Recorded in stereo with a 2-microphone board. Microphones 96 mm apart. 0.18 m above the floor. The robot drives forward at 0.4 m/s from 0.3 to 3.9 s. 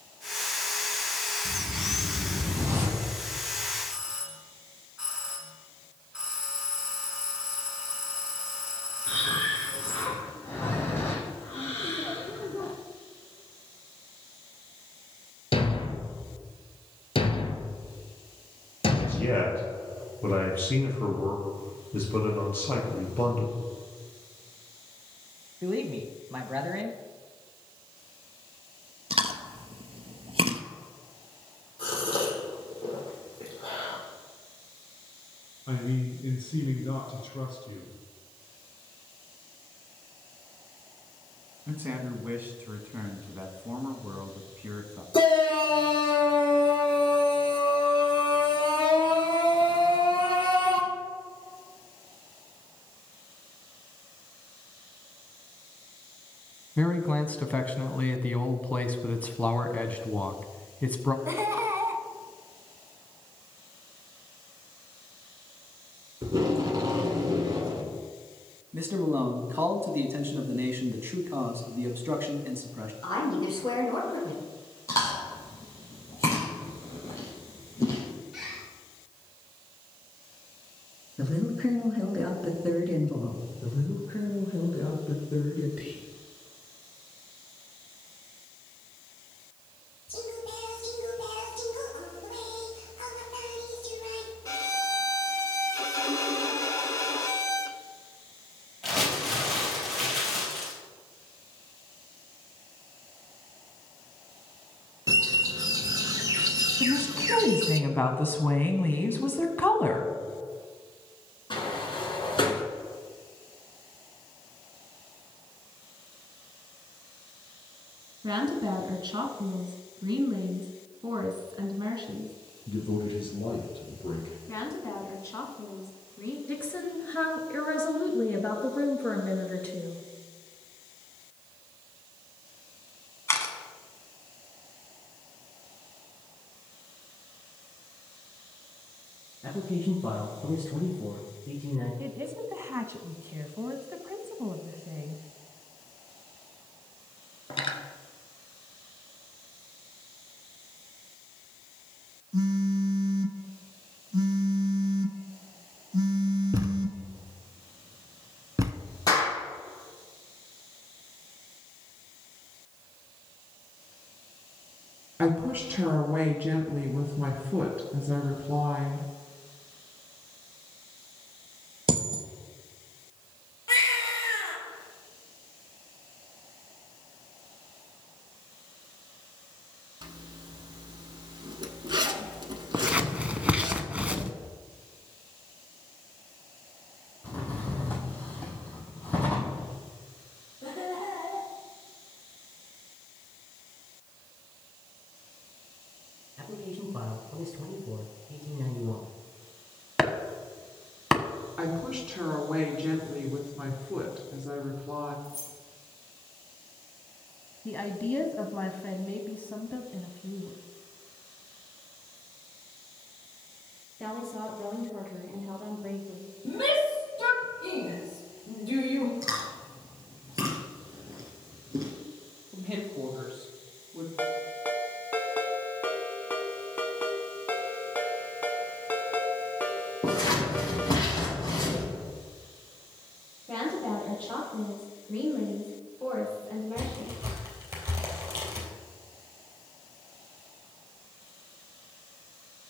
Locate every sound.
1.4 s a whoosh: 20° right (ahead or behind), 5.5 m; by 3.0 s 25° right (ahead or behind), 5 m
3.9 s a doorbell: 5° right (ahead or behind), 3 m
9.1 s breathing: 25° left (ahead or behind), 1.9 m
15.5 s a thud: 70° left (ahead or behind), 1.3 m
18.9 s a man speaking: 25° left (ahead or behind), 4 m
25.6 s a man speaking: 15° right (ahead or behind), 1.1 m
29.1 s chewing: 80° right, 0.8 m
31.8 s a gasp: 70° left (ahead or behind), 5 m
35.7 s a man speaking: 55° left (ahead or behind), 3 m
41.7 s a man speaking: 20° right (ahead or behind), 1.5 m
45.1 s a shout: 60° left (ahead or behind), 3 m
56.8 s a man speaking: 15° left (ahead or behind), 1.1 m
61.2 s laughter: 30° right (ahead or behind), 1.4 m
66.2 s tape being pulled: 40° right (ahead or behind), 1.8 m
68.7 s a man speaking: 25° right (ahead or behind), 1.4 m
73.0 s a woman speaking: 45° left (ahead or behind), 4 m
74.9 s chewing: 30° left (ahead or behind), 3.5 m
78.3 s a bird: 5° right (ahead or behind), 5.5 m
81.2 s a woman speaking: 5° left (ahead or behind), 2.5 m
83.6 s a woman speaking: 30° left (ahead or behind), 3.5 m
85.8 s whispering: 10° right (ahead or behind), 2.5 m
90.1 s singing: 70° left (ahead or behind), 3 m
94.5 s a violin: 35° left (ahead or behind), 0.8 m
98.8 s crumpling: centre (ahead or behind), 5.5 m
105.1 s a bird: 35° right (ahead or behind), 0.7 m
106.8 s a woman speaking: 20° left (ahead or behind), 1.0 m
111.5 s a sliding door: 55° left (ahead or behind), 2 m
118.2 s a woman speaking: 50° right (ahead or behind), 2 m
122.7 s a man speaking: 65° left (ahead or behind), 3 m
124.5 s a woman speaking: 35° left (ahead or behind), 2 m
126.5 s a woman speaking: 15° left (ahead or behind), 3 m
133.3 s a camera shutter: 30° left (ahead or behind), 1.6 m
139.4 s a man speaking: 25° left (ahead or behind), 2.5 m
142.0 s a woman speaking: 25° right (ahead or behind), 1.1 m
147.5 s cutlery clinking: 65° left (ahead or behind), 1.5 m
152.3 s a phone buzzing: 45° right (ahead or behind), 1.0 m
156.5 s a thud: 35° right (ahead or behind), 0.6 m
159.1 s a clap: 40° left (ahead or behind), 5.5 m
165.2 s a woman speaking: 15° right (ahead or behind), 3 m
171.9 s a dropped coin: 60° right (ahead or behind), 0.8 m
173.7 s a baby crying: 40° left (ahead or behind), 2.5 m
180.0 s a zipper: 50° right (ahead or behind), 1.2 m
182.7 s scissors: 15° right (ahead or behind), 0.8 m
187.2 s a drawer: 15° left (ahead or behind), 2 m
190.6 s laughter: 55° left (ahead or behind), 3 m
196.4 s a man speaking: 15° right (ahead or behind), 2.5 m
200.0 s chopping: centre (ahead or behind), 1.1 m
201.6 s a woman speaking: 10° right (ahead or behind), 2 m
205.2 s keys jangling: 45° left (ahead or behind), 4.5 m
207.7 s a woman speaking: 20° left (ahead or behind), 1.0 m
214.0 s a woman speaking: 5° left (ahead or behind), 3.5 m
216.4 s a shout: 65° left (ahead or behind), 5 m
219.2 s chewing: 35° right (ahead or behind), 3.5 m
222.5 s a woman speaking: 10° right (ahead or behind), 4 m
224.2 s a ringtone: 20° left (ahead or behind), 1.0 m
230.0 s scissors: 45° left (ahead or behind), 4.5 m
233.5 s a woman speaking: 15° left (ahead or behind), 5.5 m
236.8 s a crack: 30° right (ahead or behind), 3.5 m